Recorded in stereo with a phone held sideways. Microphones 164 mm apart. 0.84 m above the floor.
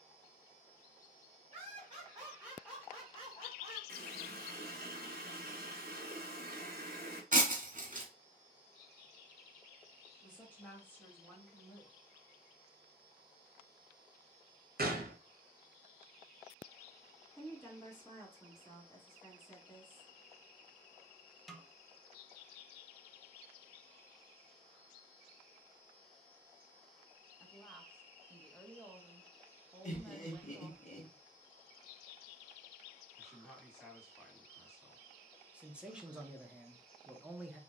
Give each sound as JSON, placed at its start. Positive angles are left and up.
{"t": 1.5, "sound": "laughter", "side_deg": -40, "distance_m": 1.1}
{"t": 3.9, "sound": "a running tap", "side_deg": -65, "distance_m": 0.8}
{"t": 7.3, "sound": "breaking glass", "side_deg": -50, "distance_m": 0.9}
{"t": 10.2, "sound": "a woman speaking", "side_deg": 10, "distance_m": 1.4}
{"t": 14.8, "sound": "a gunshot", "side_deg": -65, "distance_m": 0.6}
{"t": 17.4, "sound": "a woman speaking", "side_deg": 15, "distance_m": 1.0}
{"t": 21.5, "sound": "a snare drum", "side_deg": 0, "distance_m": 0.5}
{"t": 27.4, "sound": "a woman speaking", "side_deg": 5, "distance_m": 0.7}
{"t": 29.8, "sound": "laughter", "side_deg": 45, "distance_m": 1.3}
{"t": 33.2, "sound": "a man speaking", "side_deg": -5, "distance_m": 1.7}
{"t": 35.5, "sound": "a man speaking", "side_deg": -5, "distance_m": 0.6}